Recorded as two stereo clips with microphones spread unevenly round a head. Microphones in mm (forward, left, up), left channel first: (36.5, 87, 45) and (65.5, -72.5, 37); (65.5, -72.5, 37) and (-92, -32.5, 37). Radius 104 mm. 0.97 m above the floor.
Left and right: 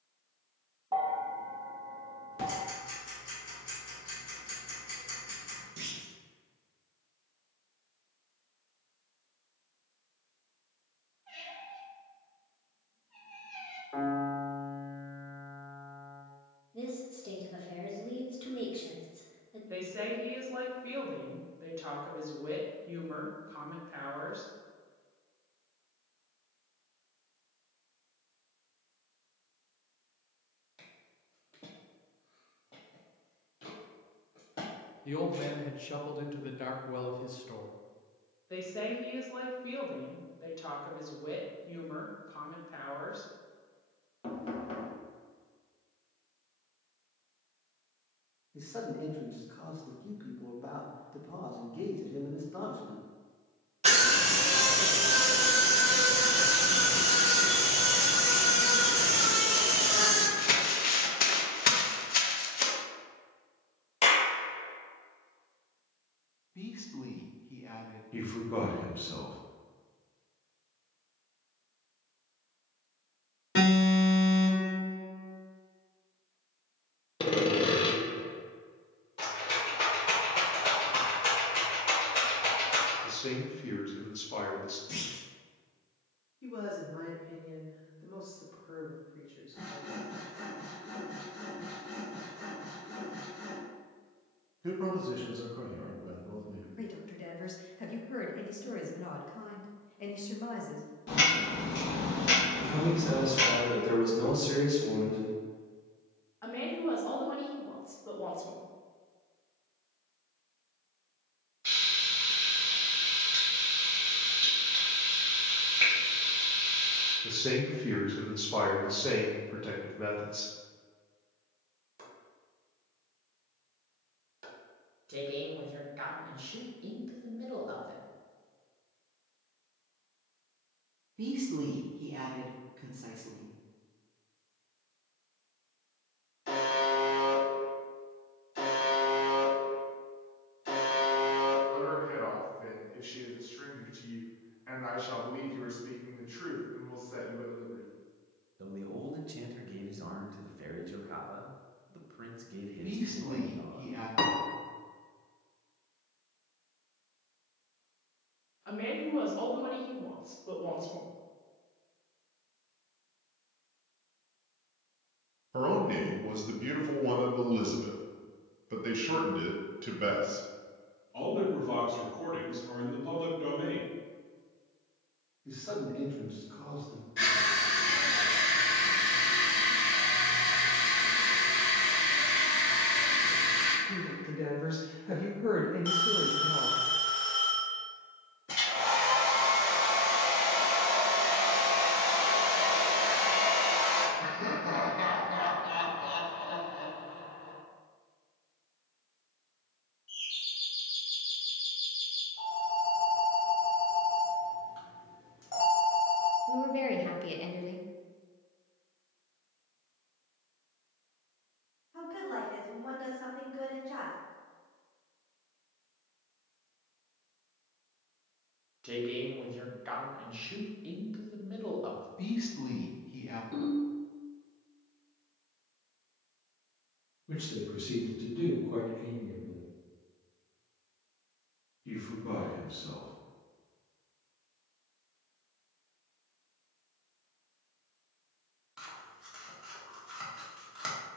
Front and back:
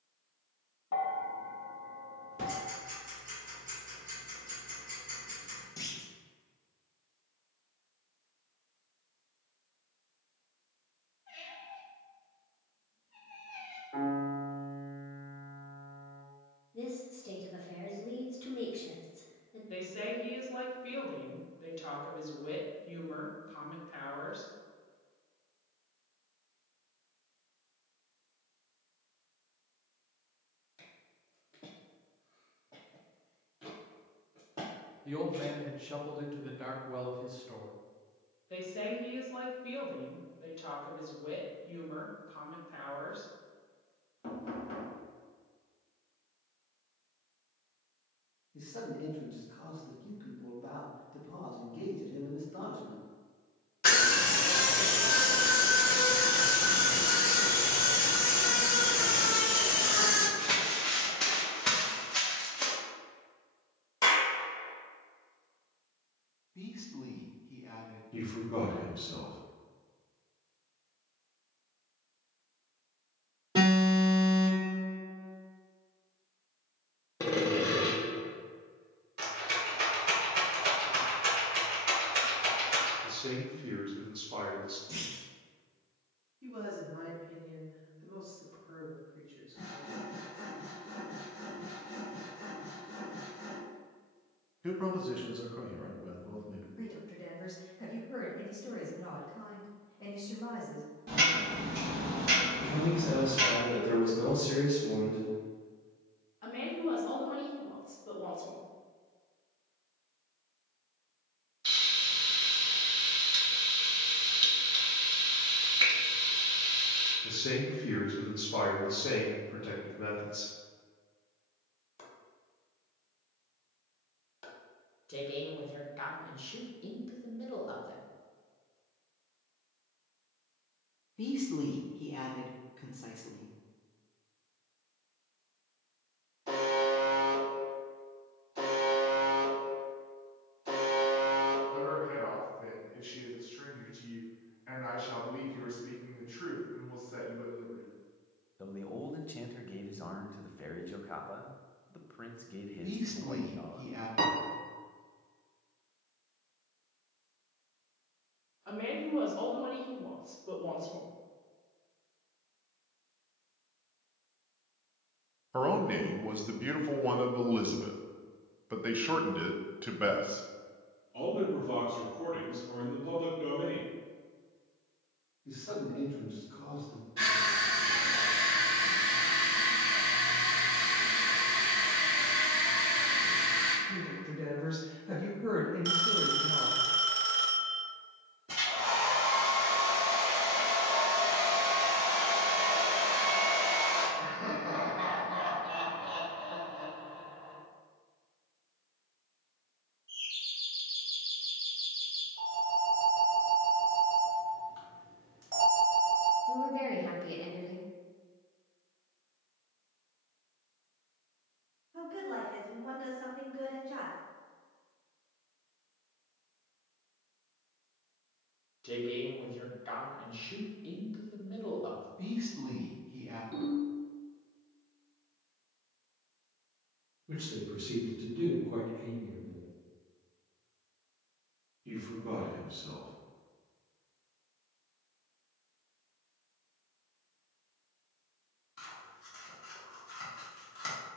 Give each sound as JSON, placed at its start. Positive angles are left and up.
{"t": 0.9, "sound": "a bell", "azimuth_deg": -15, "distance_m": 0.6}
{"t": 2.4, "sound": "ticking", "azimuth_deg": 110, "distance_m": 1.6}
{"t": 5.8, "sound": "a clunk", "azimuth_deg": -85, "distance_m": 0.6}
{"t": 11.3, "sound": "a squeak", "azimuth_deg": 15, "distance_m": 1.3}
{"t": 13.9, "sound": "a piano", "azimuth_deg": 20, "distance_m": 1.6}
{"t": 16.7, "sound": "a woman speaking", "azimuth_deg": 40, "distance_m": 1.3}
{"t": 19.7, "sound": "a woman speaking", "azimuth_deg": -15, "distance_m": 1.0}
{"t": 30.8, "sound": "footsteps", "azimuth_deg": 10, "distance_m": 1.6}
{"t": 35.0, "sound": "a man speaking", "azimuth_deg": 80, "distance_m": 0.6}
{"t": 38.5, "sound": "a woman speaking", "azimuth_deg": 35, "distance_m": 1.1}
{"t": 44.2, "sound": "knocking", "azimuth_deg": 45, "distance_m": 0.9}
{"t": 48.5, "sound": "a man speaking", "azimuth_deg": 25, "distance_m": 1.1}
{"t": 53.8, "sound": "a scream", "azimuth_deg": -35, "distance_m": 1.3}
{"t": 60.4, "sound": "crumpling", "azimuth_deg": 70, "distance_m": 0.6}
{"t": 64.0, "sound": "a clap", "azimuth_deg": 55, "distance_m": 1.0}
{"t": 66.5, "sound": "a man speaking", "azimuth_deg": 35, "distance_m": 0.6}
{"t": 68.1, "sound": "a man speaking", "azimuth_deg": 25, "distance_m": 0.8}
{"t": 73.5, "sound": "an alarm", "azimuth_deg": 95, "distance_m": 1.8}
{"t": 77.2, "sound": "sawing", "azimuth_deg": 50, "distance_m": 0.6}
{"t": 79.2, "sound": "a rattle", "azimuth_deg": 160, "distance_m": 0.9}
{"t": 83.0, "sound": "a man speaking", "azimuth_deg": 120, "distance_m": 0.7}
{"t": 84.9, "sound": "a clunk", "azimuth_deg": 95, "distance_m": 1.2}
{"t": 86.4, "sound": "a woman speaking", "azimuth_deg": 110, "distance_m": 1.4}
{"t": 89.5, "sound": "sawing", "azimuth_deg": 30, "distance_m": 1.2}
{"t": 94.6, "sound": "a man speaking", "azimuth_deg": -115, "distance_m": 0.9}
{"t": 96.8, "sound": "a woman speaking", "azimuth_deg": 55, "distance_m": 0.8}
{"t": 101.1, "sound": "ticking", "azimuth_deg": 125, "distance_m": 1.2}
{"t": 102.5, "sound": "a man speaking", "azimuth_deg": 30, "distance_m": 1.6}
{"t": 104.3, "sound": "a sliding door", "azimuth_deg": 20, "distance_m": 0.6}
{"t": 106.4, "sound": "a woman speaking", "azimuth_deg": 25, "distance_m": 1.3}
{"t": 111.7, "sound": "frying", "azimuth_deg": -155, "distance_m": 0.9}
{"t": 117.2, "sound": "a man speaking", "azimuth_deg": 15, "distance_m": 0.7}
{"t": 122.0, "sound": "chopping", "azimuth_deg": -60, "distance_m": 1.2}
{"t": 125.1, "sound": "a man speaking", "azimuth_deg": -65, "distance_m": 1.2}
{"t": 131.2, "sound": "a man speaking", "azimuth_deg": -65, "distance_m": 0.5}
{"t": 136.5, "sound": "a buzzer", "azimuth_deg": 95, "distance_m": 1.5}
{"t": 141.7, "sound": "a man speaking", "azimuth_deg": 20, "distance_m": 1.9}
{"t": 148.6, "sound": "a man speaking", "azimuth_deg": -95, "distance_m": 0.6}
{"t": 152.8, "sound": "a man speaking", "azimuth_deg": -140, "distance_m": 0.7}
{"t": 154.2, "sound": "a piano", "azimuth_deg": 120, "distance_m": 0.5}
{"t": 158.7, "sound": "a woman speaking", "azimuth_deg": 100, "distance_m": 1.6}
{"t": 165.5, "sound": "a man speaking", "azimuth_deg": -115, "distance_m": 0.5}
{"t": 171.1, "sound": "a man speaking", "azimuth_deg": 40, "distance_m": 1.4}
{"t": 175.4, "sound": "a man speaking", "azimuth_deg": 20, "distance_m": 1.4}
{"t": 177.2, "sound": "crushing", "azimuth_deg": 100, "distance_m": 1.7}
{"t": 183.8, "sound": "a woman speaking", "azimuth_deg": 75, "distance_m": 1.0}
{"t": 185.8, "sound": "a phone ringing", "azimuth_deg": 180, "distance_m": 0.5}
{"t": 188.5, "sound": "a hair dryer", "azimuth_deg": 110, "distance_m": 1.5}
{"t": 194.2, "sound": "laughter", "azimuth_deg": 75, "distance_m": 0.8}
{"t": 200.1, "sound": "a doorbell", "azimuth_deg": 100, "distance_m": 1.6}
{"t": 202.4, "sound": "a phone ringing", "azimuth_deg": 125, "distance_m": 1.6}
{"t": 206.5, "sound": "a woman speaking", "azimuth_deg": 55, "distance_m": 0.6}
{"t": 211.9, "sound": "a woman speaking", "azimuth_deg": 105, "distance_m": 1.9}
{"t": 218.8, "sound": "a man speaking", "azimuth_deg": -5, "distance_m": 0.9}
{"t": 222.2, "sound": "a man speaking", "azimuth_deg": 90, "distance_m": 0.8}
{"t": 223.5, "sound": "a ringtone", "azimuth_deg": 150, "distance_m": 1.6}
{"t": 227.3, "sound": "a man speaking", "azimuth_deg": 125, "distance_m": 1.0}
{"t": 231.8, "sound": "a man speaking", "azimuth_deg": 115, "distance_m": 1.2}
{"t": 238.8, "sound": "scissors", "azimuth_deg": 5, "distance_m": 1.2}